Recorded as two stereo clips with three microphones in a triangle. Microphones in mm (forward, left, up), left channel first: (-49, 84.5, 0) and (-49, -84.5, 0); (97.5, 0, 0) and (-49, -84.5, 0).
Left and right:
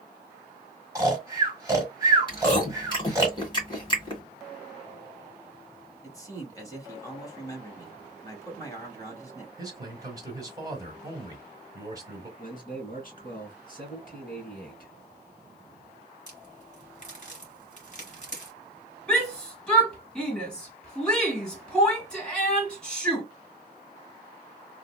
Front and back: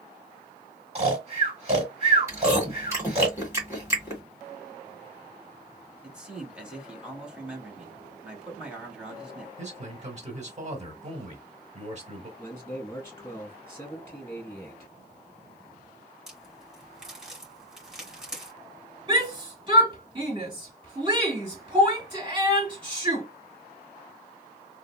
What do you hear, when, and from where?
0.9 s snoring: 150° right, 1.4 m
2.3 s chewing: 145° left, 2 m
6.0 s a man speaking: 135° left, 1.4 m
9.6 s a man speaking: 145° right, 1.3 m
12.4 s a man speaking: 100° left, 1.9 m
16.3 s a crack: 125° left, 2.0 m
19.1 s a shout: 170° left, 2.0 m